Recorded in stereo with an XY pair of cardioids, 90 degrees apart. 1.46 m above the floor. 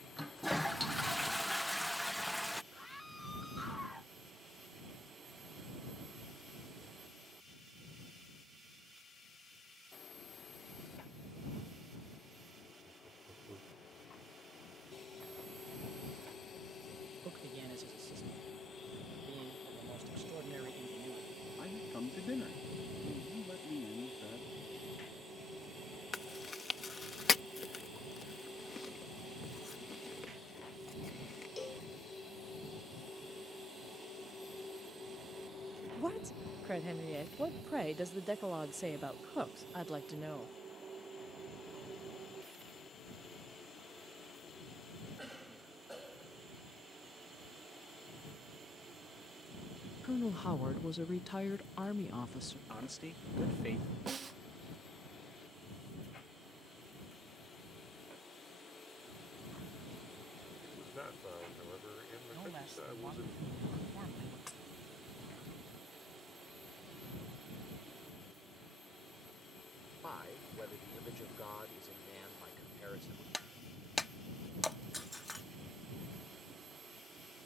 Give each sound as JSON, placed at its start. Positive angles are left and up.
{"t": 0.2, "sound": "a toilet flushing", "azimuth_deg": 0}
{"t": 2.7, "sound": "a scream", "azimuth_deg": 0}
{"t": 12.8, "sound": "laughter", "azimuth_deg": -30}
{"t": 17.2, "sound": "a man speaking", "azimuth_deg": -65}
{"t": 21.6, "sound": "a man speaking", "azimuth_deg": 25}
{"t": 26.1, "sound": "chewing", "azimuth_deg": 35}
{"t": 31.6, "sound": "a cowbell", "azimuth_deg": 20}
{"t": 36.0, "sound": "a woman speaking", "azimuth_deg": -15}
{"t": 45.2, "sound": "a cough", "azimuth_deg": -10}
{"t": 50.0, "sound": "a woman speaking", "azimuth_deg": 15}
{"t": 52.7, "sound": "a man speaking", "azimuth_deg": 0}
{"t": 54.1, "sound": "a snare drum", "azimuth_deg": -45}
{"t": 60.6, "sound": "a man speaking", "azimuth_deg": 10}
{"t": 62.3, "sound": "a man speaking", "azimuth_deg": -65}
{"t": 64.5, "sound": "breaking glass", "azimuth_deg": 15}
{"t": 70.0, "sound": "a man speaking", "azimuth_deg": 15}
{"t": 73.3, "sound": "breaking glass", "azimuth_deg": 5}